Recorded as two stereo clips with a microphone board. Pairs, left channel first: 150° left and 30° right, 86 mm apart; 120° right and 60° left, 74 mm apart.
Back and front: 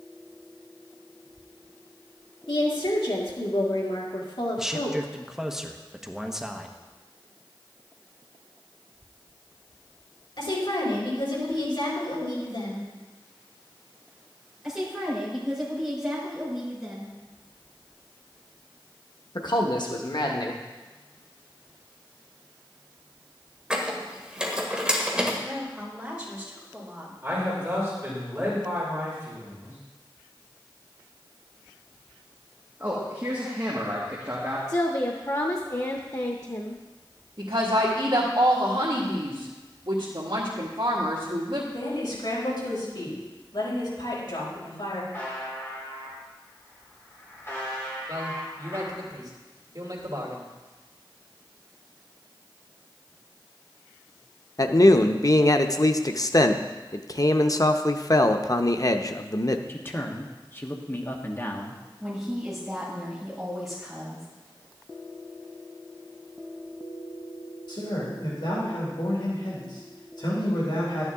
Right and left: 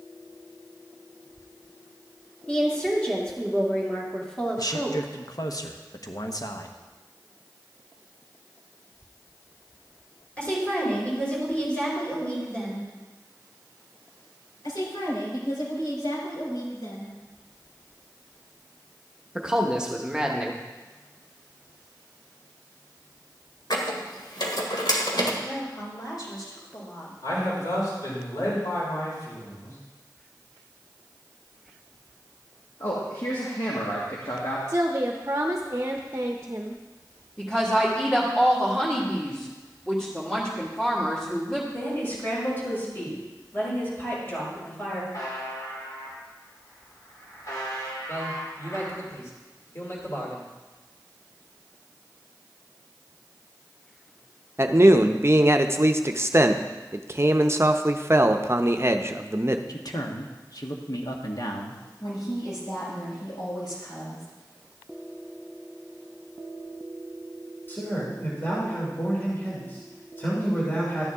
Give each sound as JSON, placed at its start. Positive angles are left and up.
{"t": 2.5, "sound": "a woman speaking", "azimuth_deg": 165, "distance_m": 1.9}
{"t": 4.6, "sound": "a man speaking", "azimuth_deg": -115, "distance_m": 1.0}
{"t": 10.4, "sound": "a woman speaking", "azimuth_deg": 170, "distance_m": 4.5}
{"t": 14.6, "sound": "a woman speaking", "azimuth_deg": -115, "distance_m": 4.5}
{"t": 19.4, "sound": "a man speaking", "azimuth_deg": 140, "distance_m": 1.2}
{"t": 23.7, "sound": "a squeak", "azimuth_deg": -110, "distance_m": 1.6}
{"t": 25.4, "sound": "a woman speaking", "azimuth_deg": -105, "distance_m": 5.0}
{"t": 27.2, "sound": "a man speaking", "azimuth_deg": -105, "distance_m": 5.0}
{"t": 32.8, "sound": "a man speaking", "azimuth_deg": -90, "distance_m": 1.8}
{"t": 34.7, "sound": "a woman speaking", "azimuth_deg": 110, "distance_m": 0.8}
{"t": 37.4, "sound": "a woman speaking", "azimuth_deg": -40, "distance_m": 1.7}
{"t": 41.7, "sound": "a woman speaking", "azimuth_deg": 180, "distance_m": 5.0}
{"t": 45.1, "sound": "a buzzer", "azimuth_deg": -150, "distance_m": 3.5}
{"t": 48.1, "sound": "a man speaking", "azimuth_deg": -70, "distance_m": 2.5}
{"t": 54.6, "sound": "a man speaking", "azimuth_deg": 110, "distance_m": 0.7}
{"t": 59.7, "sound": "a man speaking", "azimuth_deg": -145, "distance_m": 1.3}
{"t": 62.0, "sound": "a woman speaking", "azimuth_deg": -120, "distance_m": 6.0}
{"t": 67.7, "sound": "a man speaking", "azimuth_deg": 180, "distance_m": 3.0}